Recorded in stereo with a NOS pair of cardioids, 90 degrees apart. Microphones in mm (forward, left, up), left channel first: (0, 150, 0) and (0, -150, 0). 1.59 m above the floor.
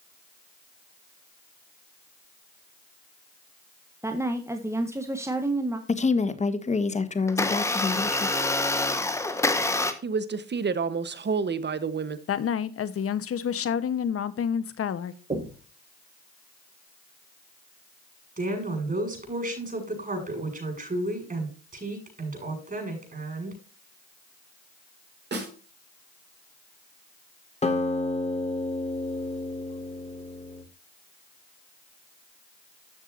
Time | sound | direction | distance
4.0 | a woman speaking | 10° right | 1.4 m
5.9 | a woman speaking | 25° left | 1.4 m
7.3 | a blender | 10° left | 1.3 m
10.0 | a woman speaking | 40° right | 1.1 m
12.3 | a woman speaking | 50° left | 1.2 m
15.3 | knocking | 25° right | 5.5 m
18.4 | a woman speaking | 30° right | 7.5 m
25.3 | a snare drum | 35° right | 5 m
27.6 | a guitar | 20° left | 4 m